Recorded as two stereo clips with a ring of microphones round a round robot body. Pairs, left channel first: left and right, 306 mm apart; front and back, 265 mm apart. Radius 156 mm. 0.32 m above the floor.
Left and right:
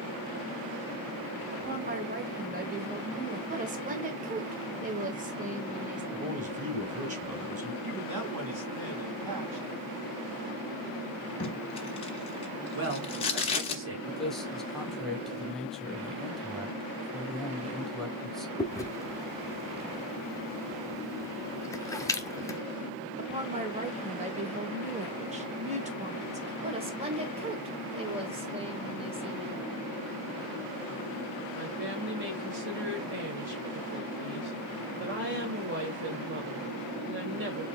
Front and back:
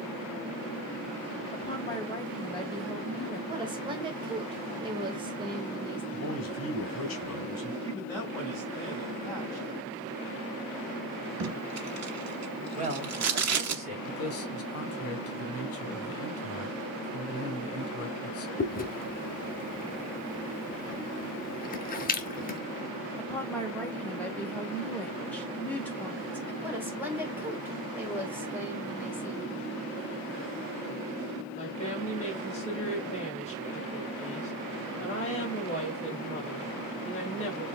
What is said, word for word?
Upon my right hand I beheld Nina. What a splendid coat! They will exclaim when they see Mole's view of Hirschfeld was even that when he's staying in the couch. Well, that's to say, this is contrary to the nature of the intellect, for the only intellect that's upon my right hand I beheld new English, new torments. What a splendid coat! They will exclaim when they see me. My family may consider it banished, but I am the wife and mother, and I never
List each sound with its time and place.
1.5 s a woman speaking: 60° right, 1.5 m
3.5 s a woman speaking: 125° right, 1.0 m
6.1 s a man speaking: 25° right, 2 m
7.8 s a man speaking: 80° right, 3 m
11.4 s tape being pulled: 160° left, 1.5 m
12.8 s a man speaking: 120° right, 2.5 m
14.1 s a man speaking: straight ahead, 1.4 m
18.6 s chewing: 20° left, 0.8 m
23.2 s a woman speaking: 75° right, 1.1 m
26.6 s a woman speaking: 115° right, 1.4 m
31.6 s a woman speaking: 55° right, 1.7 m